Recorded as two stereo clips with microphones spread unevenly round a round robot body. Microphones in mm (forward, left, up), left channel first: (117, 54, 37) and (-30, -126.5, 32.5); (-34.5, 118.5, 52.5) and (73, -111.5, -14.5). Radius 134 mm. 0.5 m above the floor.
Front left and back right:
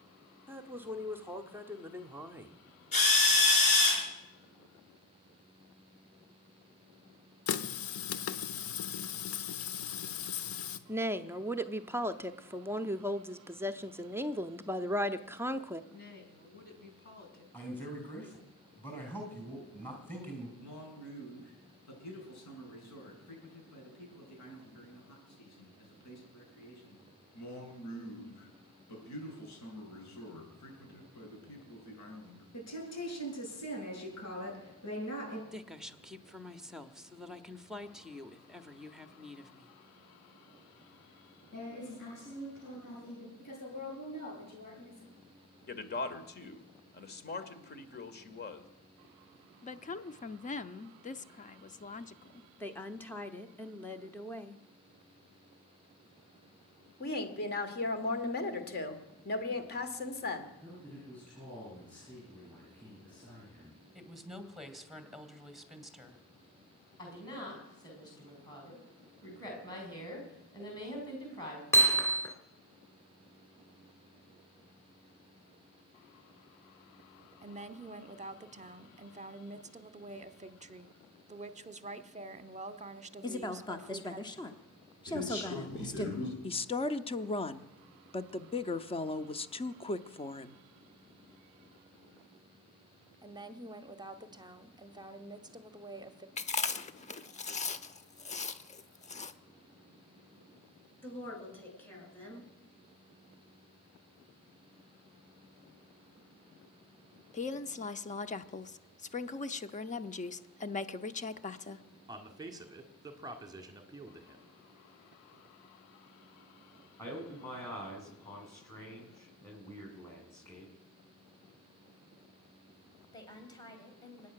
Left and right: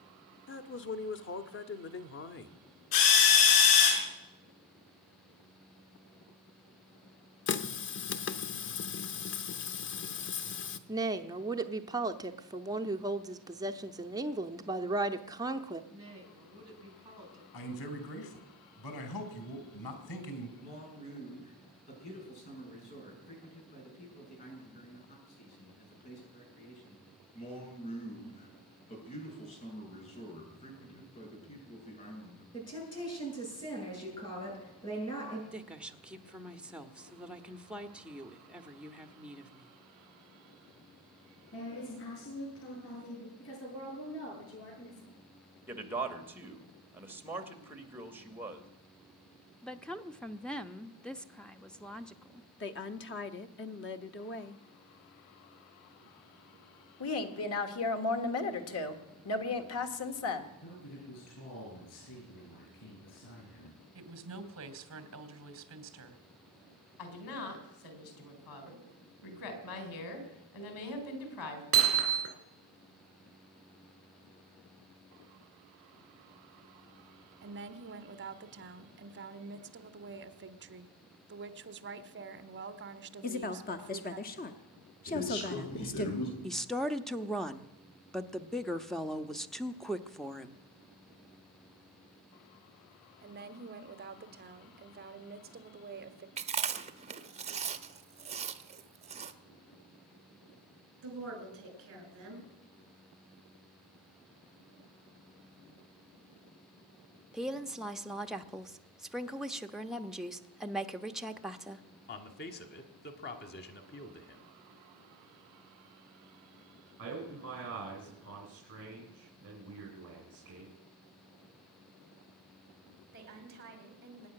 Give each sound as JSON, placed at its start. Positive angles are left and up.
{"t": 0.5, "sound": "a man speaking", "azimuth_deg": 155, "distance_m": 1.0}
{"t": 2.9, "sound": "a drill", "azimuth_deg": 115, "distance_m": 5.5}
{"t": 7.5, "sound": "a running tap", "azimuth_deg": 65, "distance_m": 0.9}
{"t": 10.9, "sound": "a woman speaking", "azimuth_deg": -60, "distance_m": 0.7}
{"t": 15.9, "sound": "a woman speaking", "azimuth_deg": 5, "distance_m": 5.5}
{"t": 17.5, "sound": "a man speaking", "azimuth_deg": 135, "distance_m": 3.5}
{"t": 20.6, "sound": "a man speaking", "azimuth_deg": 55, "distance_m": 7.0}
{"t": 27.3, "sound": "a man speaking", "azimuth_deg": 50, "distance_m": 6.5}
{"t": 32.5, "sound": "a woman speaking", "azimuth_deg": 40, "distance_m": 8.5}
{"t": 35.5, "sound": "a woman speaking", "azimuth_deg": -50, "distance_m": 1.0}
{"t": 41.5, "sound": "a woman speaking", "azimuth_deg": 90, "distance_m": 9.0}
{"t": 43.4, "sound": "a woman speaking", "azimuth_deg": 75, "distance_m": 9.5}
{"t": 45.7, "sound": "a man speaking", "azimuth_deg": 10, "distance_m": 2.0}
{"t": 49.6, "sound": "a woman speaking", "azimuth_deg": 10, "distance_m": 0.8}
{"t": 52.6, "sound": "a woman speaking", "azimuth_deg": 125, "distance_m": 0.9}
{"t": 57.0, "sound": "a woman speaking", "azimuth_deg": 90, "distance_m": 1.8}
{"t": 60.6, "sound": "a man speaking", "azimuth_deg": 135, "distance_m": 8.0}
{"t": 64.0, "sound": "a woman speaking", "azimuth_deg": -40, "distance_m": 2.5}
{"t": 67.0, "sound": "a woman speaking", "azimuth_deg": 125, "distance_m": 4.5}
{"t": 71.7, "sound": "hammering", "azimuth_deg": -30, "distance_m": 2.5}
{"t": 77.4, "sound": "a woman speaking", "azimuth_deg": -75, "distance_m": 1.1}
{"t": 83.2, "sound": "a woman speaking", "azimuth_deg": 85, "distance_m": 1.0}
{"t": 85.1, "sound": "a man speaking", "azimuth_deg": 100, "distance_m": 8.5}
{"t": 86.4, "sound": "a woman speaking", "azimuth_deg": 5, "distance_m": 0.8}
{"t": 93.2, "sound": "a woman speaking", "azimuth_deg": -65, "distance_m": 1.1}
{"t": 96.4, "sound": "chewing", "azimuth_deg": -10, "distance_m": 0.9}
{"t": 101.0, "sound": "a woman speaking", "azimuth_deg": -30, "distance_m": 6.5}
{"t": 107.3, "sound": "a woman speaking", "azimuth_deg": 5, "distance_m": 0.9}
{"t": 112.1, "sound": "a man speaking", "azimuth_deg": 165, "distance_m": 1.5}
{"t": 117.0, "sound": "a man speaking", "azimuth_deg": -25, "distance_m": 4.5}
{"t": 123.1, "sound": "a woman speaking", "azimuth_deg": -20, "distance_m": 3.0}